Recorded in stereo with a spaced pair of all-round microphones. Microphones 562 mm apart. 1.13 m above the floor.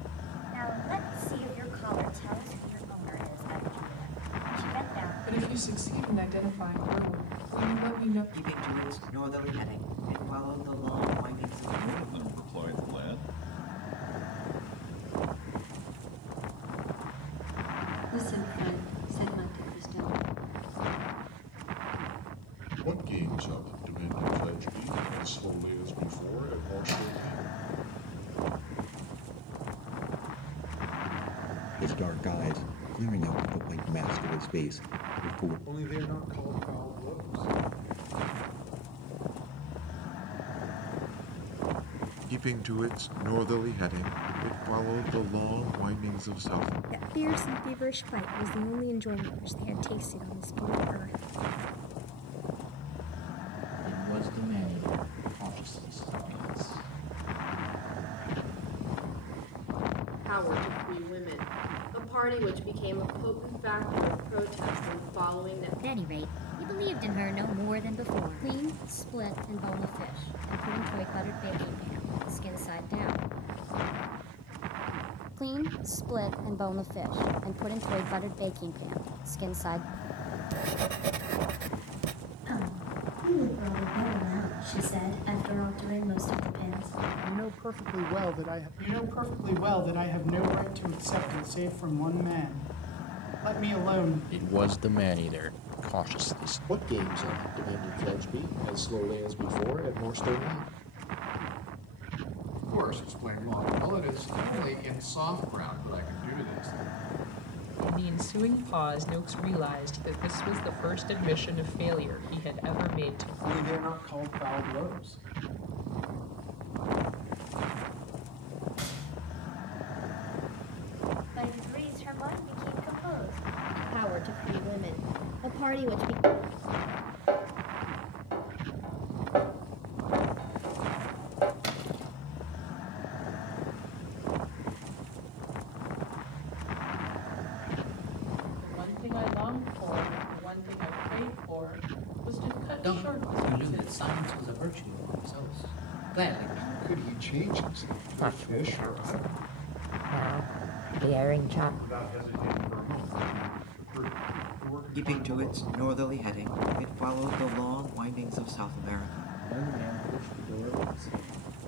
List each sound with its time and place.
0.5 s a woman speaking: 50° right (ahead or behind), 8 m
5.3 s a woman speaking: 70° right (ahead or behind), 4 m
8.3 s a man speaking: 65° right (ahead or behind), 9 m
11.8 s a man speaking: 45° right (ahead or behind), 1.7 m
18.1 s a woman speaking: 30° left (ahead or behind), 3 m
22.9 s a man speaking: 90° right, 3 m
26.9 s a splash: 85° right, 6.5 m
31.8 s a man speaking: 15° left (ahead or behind), 1.7 m
35.7 s a man speaking: 20° left (ahead or behind), 3.5 m
42.3 s a man speaking: 30° right (ahead or behind), 0.6 m
46.9 s a woman speaking: 20° left (ahead or behind), 0.8 m
53.9 s a man speaking: 60° right (ahead or behind), 10 m
60.3 s a woman speaking: 20° left (ahead or behind), 4 m
65.8 s a woman speaking: 20° right (ahead or behind), 0.8 m
68.4 s a woman speaking: 15° left (ahead or behind), 1.4 m
75.4 s a woman speaking: 5° right (ahead or behind), 0.6 m
79.9 s writing: 85° right, 0.6 m
82.5 s a woman speaking: 25° right (ahead or behind), 8 m
87.2 s a man speaking: 5° right (ahead or behind), 0.9 m
88.8 s a man speaking: 35° left (ahead or behind), 3.5 m
94.3 s a man speaking: 80° left, 0.5 m
96.7 s a man speaking: 5° right (ahead or behind), 3 m
102.5 s a man speaking: 35° right (ahead or behind), 4.5 m
107.8 s a woman speaking: 85° left, 1.4 m
113.4 s a man speaking: 10° right (ahead or behind), 5 m
118.8 s a gunshot: 65° right (ahead or behind), 2.5 m
121.3 s a woman speaking: 55° right (ahead or behind), 5.5 m
123.9 s a woman speaking: 10° right (ahead or behind), 1.7 m
126.2 s a snare drum: 55° right (ahead or behind), 1.6 m
131.6 s a splash: 65° right (ahead or behind), 1.9 m
138.6 s a woman speaking: 85° right, 8 m
142.8 s a man speaking: 50° right (ahead or behind), 5 m
146.6 s a man speaking: 50° left (ahead or behind), 2.5 m
148.2 s a woman speaking: 70° right (ahead or behind), 0.8 m
151.8 s a man speaking: 80° right, 3.5 m
154.9 s a man speaking: 30° right (ahead or behind), 2 m
159.4 s a man speaking: 15° right (ahead or behind), 2 m